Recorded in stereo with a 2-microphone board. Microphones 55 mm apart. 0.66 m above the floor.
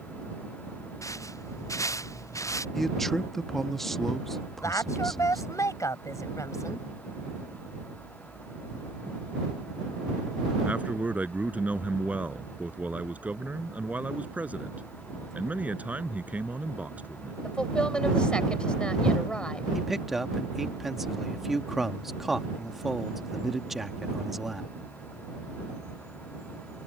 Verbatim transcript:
He had tripped upon the slopes of precipices. That's your best makeup, is it, Remsen? Afterward, I grew to know him well, both while I was governor and while I was president. And many a time he came on and boxed with me. The fulfillment of the second has not yet arrived. He picked up and ate pensively a few crumbs caught in the folds of the knitted jacket on his lap.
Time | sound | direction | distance
1.0 | footsteps | 70° left (ahead or behind) | ?
2.8 | a man speaking | 5° left (ahead or behind) | ?
4.6 | a woman speaking | 70° left (ahead or behind) | ?
10.7 | a man speaking | 25° right (ahead or behind) | ?
17.4 | a woman speaking | 15° left (ahead or behind) | ?
19.7 | a man speaking | 5° right (ahead or behind) | ?